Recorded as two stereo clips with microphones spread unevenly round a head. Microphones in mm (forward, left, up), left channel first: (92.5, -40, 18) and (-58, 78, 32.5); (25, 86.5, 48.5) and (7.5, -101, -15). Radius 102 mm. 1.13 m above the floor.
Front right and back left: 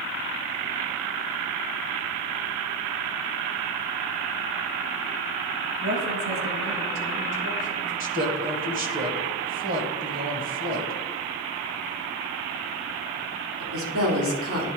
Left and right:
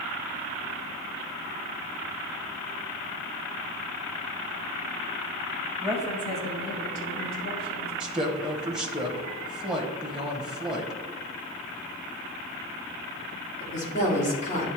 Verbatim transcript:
Reference has been given to the introduction. Step after step, flight beyond flight. It was Bella's cup.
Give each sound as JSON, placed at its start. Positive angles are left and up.
{"t": 5.8, "sound": "a woman speaking", "azimuth_deg": 180, "distance_m": 1.6}
{"t": 8.0, "sound": "a woman speaking", "azimuth_deg": -170, "distance_m": 1.3}
{"t": 13.6, "sound": "a woman speaking", "azimuth_deg": 145, "distance_m": 2.5}